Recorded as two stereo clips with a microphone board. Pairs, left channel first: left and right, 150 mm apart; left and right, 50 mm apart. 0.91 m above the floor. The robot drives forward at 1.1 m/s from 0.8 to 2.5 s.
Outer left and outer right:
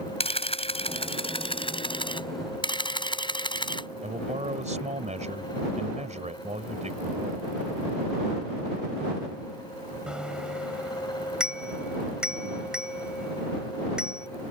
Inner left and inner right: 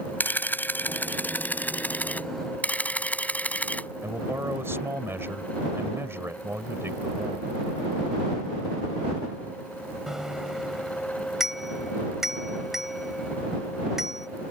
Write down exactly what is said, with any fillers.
I will borrow a small measure and measure it while you dig the hole.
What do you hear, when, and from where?
0.2 s a camera shutter: 40° left (ahead or behind); by 3.9 s 30° left (ahead or behind)
4.0 s a man speaking: 50° right (ahead or behind)
10.1 s a bicycle bell: 5° right (ahead or behind)